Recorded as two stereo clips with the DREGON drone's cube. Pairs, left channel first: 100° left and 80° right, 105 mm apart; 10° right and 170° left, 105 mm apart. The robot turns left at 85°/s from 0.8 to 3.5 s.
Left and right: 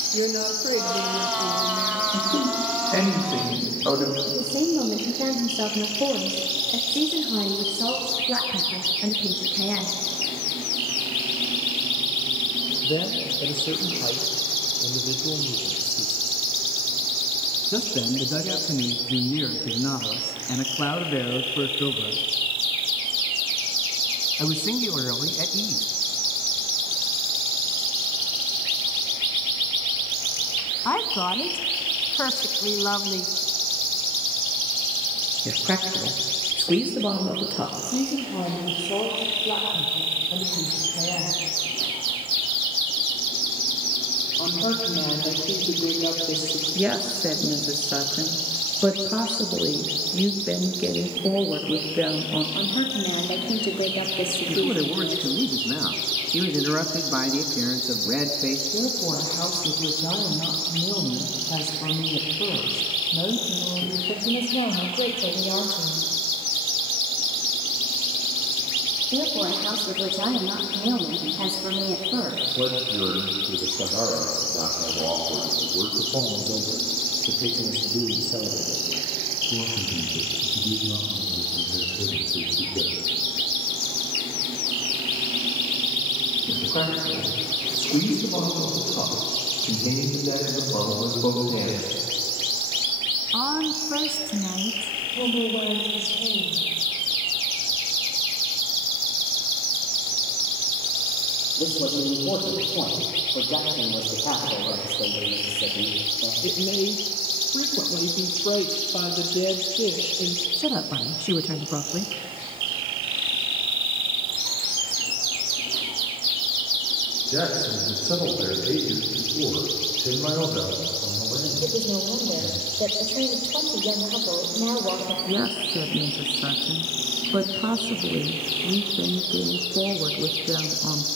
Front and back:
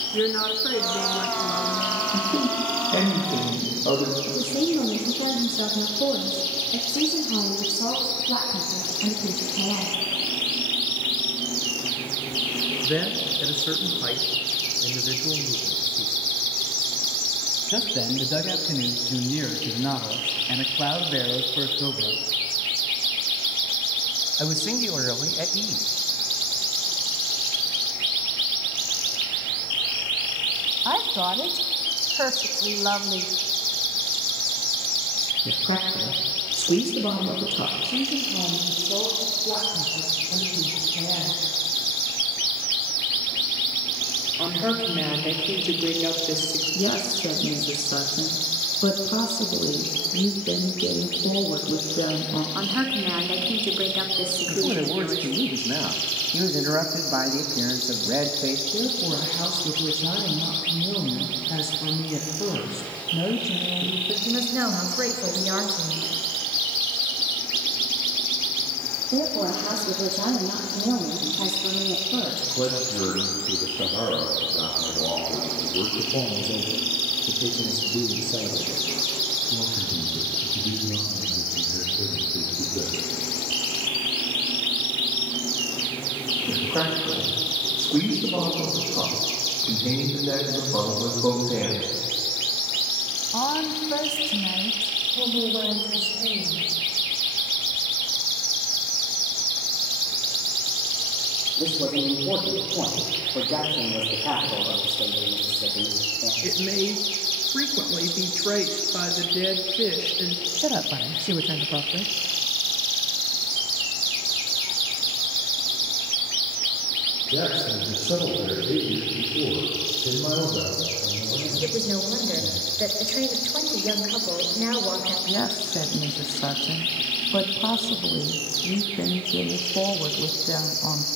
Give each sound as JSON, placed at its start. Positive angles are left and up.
{"t": 0.1, "sound": "a woman speaking", "azimuth_deg": -65, "distance_m": 2.5}
{"t": 2.1, "sound": "a man speaking", "azimuth_deg": 110, "distance_m": 7.0}
{"t": 4.3, "sound": "a woman speaking", "azimuth_deg": -30, "distance_m": 4.0}
{"t": 6.9, "sound": "a woman speaking", "azimuth_deg": 5, "distance_m": 3.0}
{"t": 12.8, "sound": "a man speaking", "azimuth_deg": 65, "distance_m": 2.5}
{"t": 17.7, "sound": "a man speaking", "azimuth_deg": 55, "distance_m": 1.6}
{"t": 24.4, "sound": "a man speaking", "azimuth_deg": 80, "distance_m": 1.0}
{"t": 30.9, "sound": "a woman speaking", "azimuth_deg": 145, "distance_m": 1.4}
{"t": 35.5, "sound": "a man speaking", "azimuth_deg": -5, "distance_m": 3.0}
{"t": 37.8, "sound": "a woman speaking", "azimuth_deg": 50, "distance_m": 5.0}
{"t": 44.4, "sound": "a woman speaking", "azimuth_deg": 80, "distance_m": 6.0}
{"t": 46.8, "sound": "a woman speaking", "azimuth_deg": -5, "distance_m": 3.0}
{"t": 52.5, "sound": "a woman speaking", "azimuth_deg": 100, "distance_m": 3.0}
{"t": 54.5, "sound": "a man speaking", "azimuth_deg": -150, "distance_m": 1.6}
{"t": 58.7, "sound": "a woman speaking", "azimuth_deg": 45, "distance_m": 4.5}
{"t": 64.2, "sound": "a woman speaking", "azimuth_deg": 105, "distance_m": 3.5}
{"t": 69.1, "sound": "a woman speaking", "azimuth_deg": -50, "distance_m": 6.5}
{"t": 72.5, "sound": "a man speaking", "azimuth_deg": -45, "distance_m": 4.0}
{"t": 76.0, "sound": "a man speaking", "azimuth_deg": -45, "distance_m": 6.0}
{"t": 79.5, "sound": "a man speaking", "azimuth_deg": 40, "distance_m": 5.0}
{"t": 86.5, "sound": "a man speaking", "azimuth_deg": 65, "distance_m": 9.0}
{"t": 93.3, "sound": "a woman speaking", "azimuth_deg": -25, "distance_m": 1.3}
{"t": 95.2, "sound": "a woman speaking", "azimuth_deg": 85, "distance_m": 8.0}
{"t": 101.6, "sound": "a man speaking", "azimuth_deg": 70, "distance_m": 8.0}
{"t": 106.4, "sound": "a woman speaking", "azimuth_deg": 75, "distance_m": 3.5}
{"t": 110.5, "sound": "a woman speaking", "azimuth_deg": -125, "distance_m": 1.1}
{"t": 117.3, "sound": "a man speaking", "azimuth_deg": -5, "distance_m": 9.0}
{"t": 121.6, "sound": "a woman speaking", "azimuth_deg": -110, "distance_m": 4.5}
{"t": 125.3, "sound": "a woman speaking", "azimuth_deg": -55, "distance_m": 1.5}